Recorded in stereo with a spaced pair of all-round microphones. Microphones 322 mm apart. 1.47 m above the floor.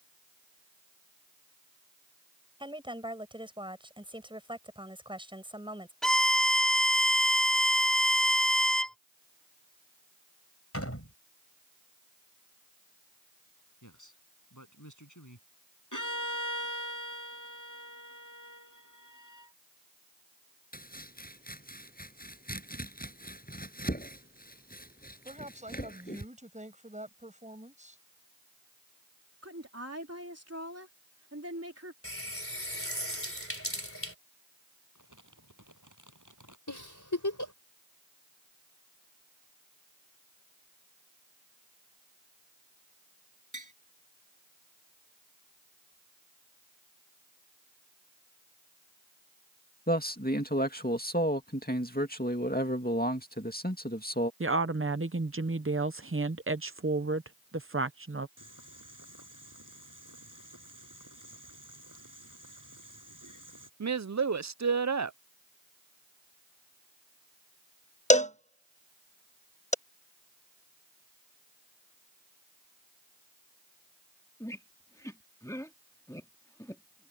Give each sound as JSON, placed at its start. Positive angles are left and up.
{"t": 2.6, "sound": "a woman speaking", "side_deg": -15}
{"t": 6.0, "sound": "a violin", "side_deg": 0}
{"t": 10.7, "sound": "a door slam", "side_deg": 50}
{"t": 13.8, "sound": "a man speaking", "side_deg": 75}
{"t": 15.9, "sound": "a violin", "side_deg": 80}
{"t": 20.7, "sound": "chopping", "side_deg": 30}
{"t": 25.2, "sound": "a woman speaking", "side_deg": -25}
{"t": 29.4, "sound": "a woman speaking", "side_deg": -50}
{"t": 32.0, "sound": "a running tap", "side_deg": 45}
{"t": 35.0, "sound": "crumpling", "side_deg": -80}
{"t": 36.7, "sound": "a giggle", "side_deg": 70}
{"t": 43.5, "sound": "tapping", "side_deg": -80}
{"t": 49.9, "sound": "a man speaking", "side_deg": 30}
{"t": 54.4, "sound": "a woman speaking", "side_deg": -45}
{"t": 58.4, "sound": "boiling", "side_deg": -85}
{"t": 63.8, "sound": "a woman speaking", "side_deg": -60}
{"t": 68.1, "sound": "a cowbell", "side_deg": 25}
{"t": 74.4, "sound": "a squeak", "side_deg": 10}